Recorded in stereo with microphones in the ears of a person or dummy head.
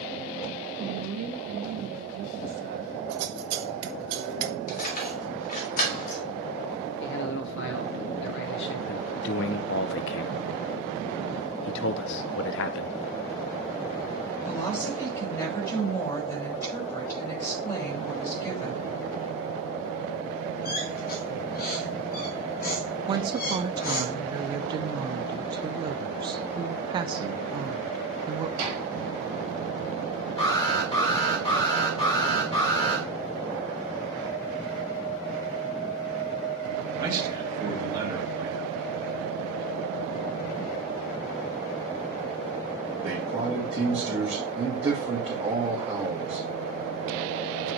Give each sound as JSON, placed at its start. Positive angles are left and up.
{"t": 0.8, "sound": "a woman speaking", "side_deg": -50, "distance_m": 2.0}
{"t": 3.1, "sound": "scissors", "side_deg": -60, "distance_m": 1.8}
{"t": 4.7, "sound": "keys jangling", "side_deg": 45, "distance_m": 1.9}
{"t": 7.0, "sound": "a man speaking", "side_deg": 70, "distance_m": 1.5}
{"t": 8.9, "sound": "a man speaking", "side_deg": 70, "distance_m": 0.7}
{"t": 14.4, "sound": "a woman speaking", "side_deg": 20, "distance_m": 6.0}
{"t": 20.6, "sound": "a squeak", "side_deg": 50, "distance_m": 1.4}
{"t": 23.1, "sound": "a woman speaking", "side_deg": -30, "distance_m": 0.6}
{"t": 28.6, "sound": "a gunshot", "side_deg": -30, "distance_m": 5.0}
{"t": 30.4, "sound": "an alarm", "side_deg": 25, "distance_m": 2.5}
{"t": 37.0, "sound": "a man speaking", "side_deg": -15, "distance_m": 3.0}
{"t": 43.0, "sound": "a man speaking", "side_deg": -35, "distance_m": 2.0}